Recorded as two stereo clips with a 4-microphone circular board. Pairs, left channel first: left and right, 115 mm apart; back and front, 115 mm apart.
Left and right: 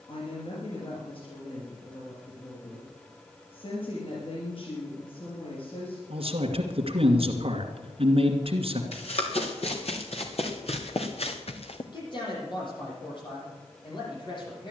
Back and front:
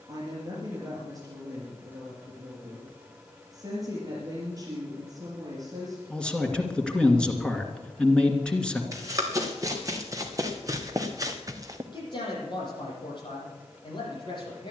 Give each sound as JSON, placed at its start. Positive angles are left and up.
{"t": 0.1, "sound": "a woman speaking", "azimuth_deg": 55, "distance_m": 4.5}
{"t": 6.1, "sound": "a man speaking", "azimuth_deg": -100, "distance_m": 2.5}
{"t": 8.9, "sound": "running footsteps", "azimuth_deg": 60, "distance_m": 4.0}
{"t": 11.9, "sound": "a man speaking", "azimuth_deg": 135, "distance_m": 6.5}